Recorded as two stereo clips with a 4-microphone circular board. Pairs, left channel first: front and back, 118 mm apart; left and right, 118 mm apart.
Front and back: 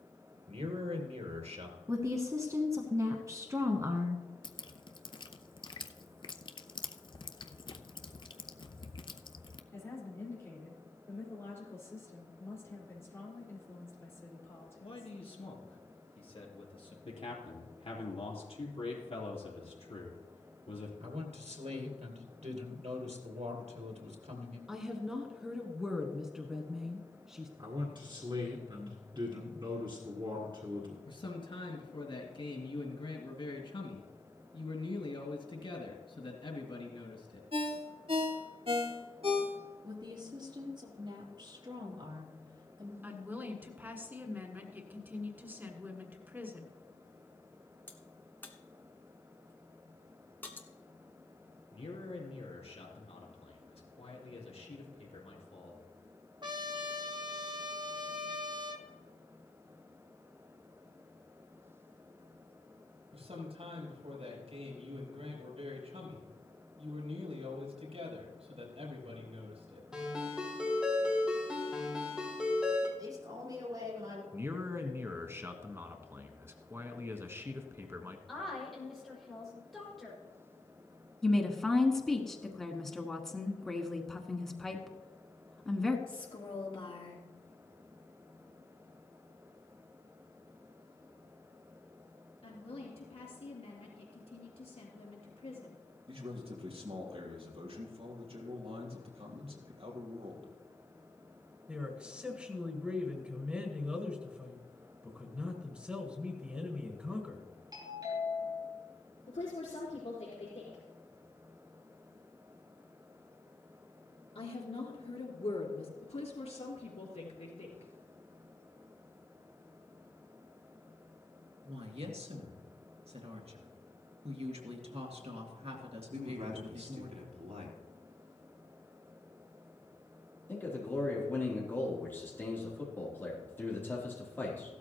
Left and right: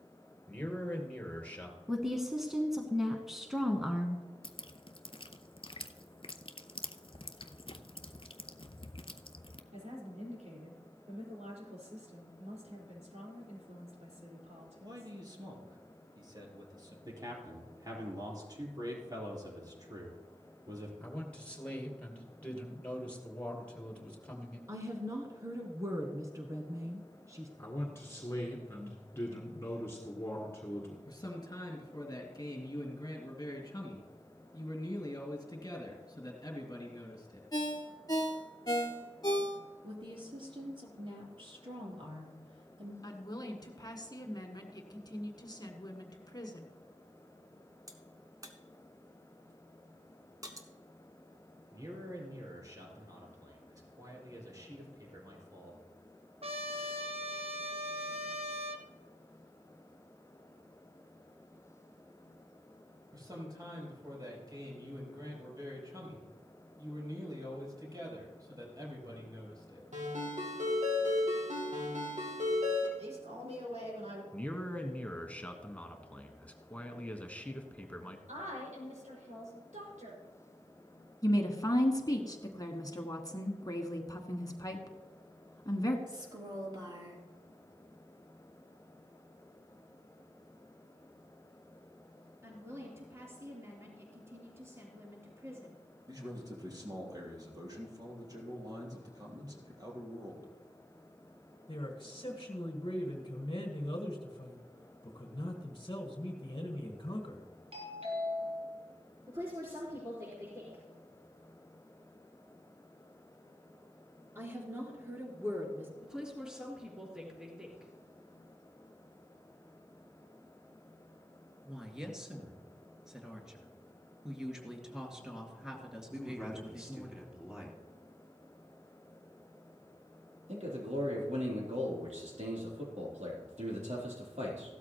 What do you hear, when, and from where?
0.5 s a man speaking: 165° left, 2 m
1.9 s a woman speaking: 170° right, 1.1 m
4.4 s dripping: 50° left, 0.6 m
9.7 s a woman speaking: 70° right, 4.5 m
14.8 s a man speaking: 35° right, 3 m
17.1 s a man speaking: 35° right, 3.5 m
21.0 s a man speaking: 170° left, 2.5 m
24.7 s a woman speaking: 100° right, 1.1 m
27.6 s a man speaking: 150° left, 1.7 m
31.1 s a man speaking: 40° left, 2.5 m
37.5 s a ringtone: 145° left, 1.3 m
39.8 s a woman speaking: 130° right, 3.5 m
43.0 s a woman speaking: 115° left, 1.5 m
47.9 s a crack: 60° right, 1.1 m
51.7 s a man speaking: 30° right, 4.5 m
56.4 s a trumpet: 125° right, 1.0 m
63.1 s a man speaking: 145° right, 5.5 m
69.9 s a ringtone: 95° right, 3.5 m
73.0 s a man speaking: 120° right, 6 m
74.3 s a man speaking: 150° left, 1.2 m
78.3 s a woman speaking: 90° right, 5.5 m
81.2 s a woman speaking: 85° left, 1.2 m
86.1 s a woman speaking: 40° right, 3.5 m
92.4 s a woman speaking: 25° right, 3 m
96.1 s a man speaking: 145° right, 3.5 m
101.7 s a man speaking: 105° left, 1.6 m
107.7 s a doorbell: 125° right, 5.5 m
109.3 s a woman speaking: 30° right, 4.5 m
114.3 s a woman speaking: 20° right, 3 m
116.0 s a woman speaking: 5° right, 3 m
121.7 s a woman speaking: 175° right, 2 m
126.1 s a man speaking: 170° right, 3 m
130.5 s a man speaking: 75° right, 4 m